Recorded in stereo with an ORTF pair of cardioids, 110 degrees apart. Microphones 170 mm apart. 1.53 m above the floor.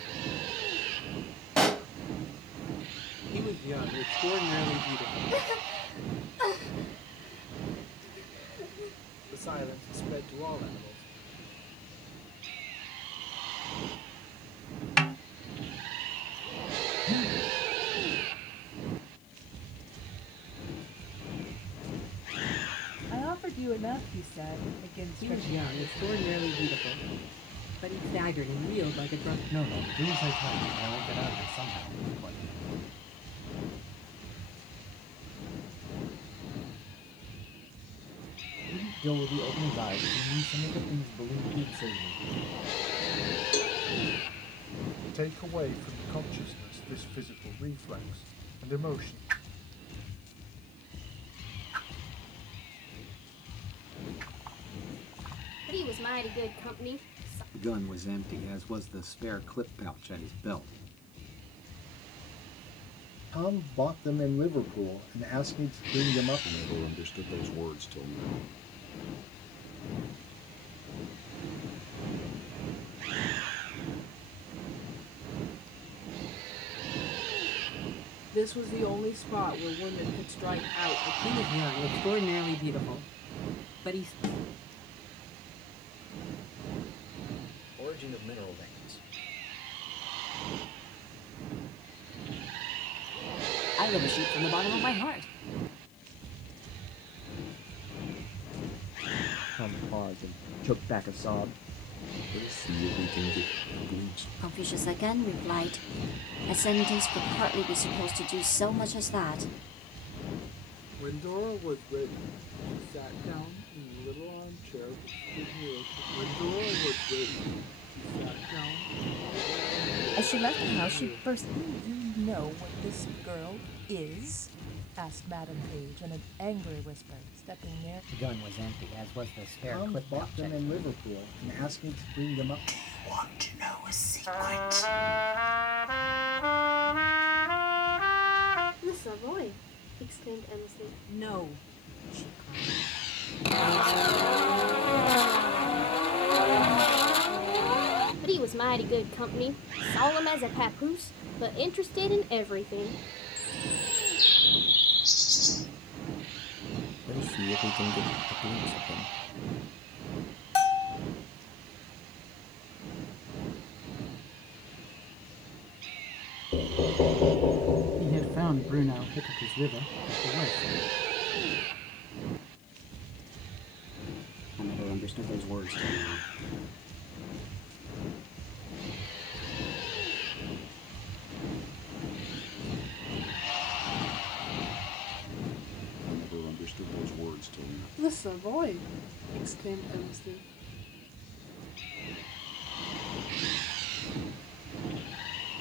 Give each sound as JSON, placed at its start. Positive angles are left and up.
{"t": 1.6, "sound": "a pop", "azimuth_deg": 5, "distance_m": 0.7}
{"t": 3.3, "sound": "a man speaking", "azimuth_deg": 60, "distance_m": 1.1}
{"t": 5.3, "sound": "a gasp", "azimuth_deg": 45, "distance_m": 1.3}
{"t": 9.3, "sound": "a man speaking", "azimuth_deg": 40, "distance_m": 1.0}
{"t": 15.0, "sound": "a snare drum", "azimuth_deg": 5, "distance_m": 0.6}
{"t": 17.1, "sound": "breathing", "azimuth_deg": 30, "distance_m": 1.4}
{"t": 23.1, "sound": "a woman speaking", "azimuth_deg": 20, "distance_m": 0.9}
{"t": 25.2, "sound": "a man speaking", "azimuth_deg": 55, "distance_m": 0.9}
{"t": 29.5, "sound": "a man speaking", "azimuth_deg": 10, "distance_m": 0.8}
{"t": 38.7, "sound": "a man speaking", "azimuth_deg": 20, "distance_m": 0.8}
{"t": 43.5, "sound": "a cowbell", "azimuth_deg": 60, "distance_m": 0.7}
{"t": 45.1, "sound": "a man speaking", "azimuth_deg": 25, "distance_m": 0.9}
{"t": 49.3, "sound": "a whoosh", "azimuth_deg": -5, "distance_m": 0.6}
{"t": 55.7, "sound": "a woman speaking", "azimuth_deg": 65, "distance_m": 1.4}
{"t": 57.5, "sound": "a man speaking", "azimuth_deg": 15, "distance_m": 1.1}
{"t": 63.3, "sound": "a man speaking", "azimuth_deg": 60, "distance_m": 0.7}
{"t": 66.4, "sound": "a man speaking", "azimuth_deg": 40, "distance_m": 0.8}
{"t": 78.3, "sound": "a woman speaking", "azimuth_deg": 45, "distance_m": 0.9}
{"t": 81.2, "sound": "a man speaking", "azimuth_deg": 25, "distance_m": 1.2}
{"t": 84.2, "sound": "a snare drum", "azimuth_deg": 50, "distance_m": 1.0}
{"t": 87.8, "sound": "a man speaking", "azimuth_deg": 55, "distance_m": 1.2}
{"t": 93.8, "sound": "a man speaking", "azimuth_deg": 25, "distance_m": 1.1}
{"t": 99.6, "sound": "a man speaking", "azimuth_deg": 60, "distance_m": 0.5}
{"t": 102.3, "sound": "a man speaking", "azimuth_deg": 65, "distance_m": 0.9}
{"t": 104.4, "sound": "a woman speaking", "azimuth_deg": 55, "distance_m": 0.7}
{"t": 111.0, "sound": "a man speaking", "azimuth_deg": 45, "distance_m": 1.0}
{"t": 116.1, "sound": "a man speaking", "azimuth_deg": 55, "distance_m": 1.1}
{"t": 120.2, "sound": "a woman speaking", "azimuth_deg": 15, "distance_m": 0.8}
{"t": 121.5, "sound": "a woman speaking", "azimuth_deg": -15, "distance_m": 0.5}
{"t": 128.1, "sound": "a man speaking", "azimuth_deg": 10, "distance_m": 0.7}
{"t": 129.7, "sound": "a man speaking", "azimuth_deg": 65, "distance_m": 0.8}
{"t": 132.7, "sound": "whispering", "azimuth_deg": 65, "distance_m": 0.8}
{"t": 134.3, "sound": "a trumpet", "azimuth_deg": 20, "distance_m": 0.9}
{"t": 138.8, "sound": "a woman speaking", "azimuth_deg": 50, "distance_m": 1.3}
{"t": 141.1, "sound": "a woman speaking", "azimuth_deg": 50, "distance_m": 0.9}
{"t": 143.4, "sound": "a zipper", "azimuth_deg": 35, "distance_m": 0.5}
{"t": 148.2, "sound": "a woman speaking", "azimuth_deg": 30, "distance_m": 0.6}
{"t": 153.4, "sound": "a bird", "azimuth_deg": 20, "distance_m": 0.7}
{"t": 157.1, "sound": "a man speaking", "azimuth_deg": 15, "distance_m": 0.5}
{"t": 160.6, "sound": "a bell", "azimuth_deg": 35, "distance_m": 0.7}
{"t": 166.5, "sound": "knocking", "azimuth_deg": 45, "distance_m": 1.3}
{"t": 168.0, "sound": "a man speaking", "azimuth_deg": 5, "distance_m": 0.8}
{"t": 174.6, "sound": "a man speaking", "azimuth_deg": 25, "distance_m": 1.1}
{"t": 186.1, "sound": "a man speaking", "azimuth_deg": 55, "distance_m": 0.8}
{"t": 188.0, "sound": "a woman speaking", "azimuth_deg": 60, "distance_m": 1.0}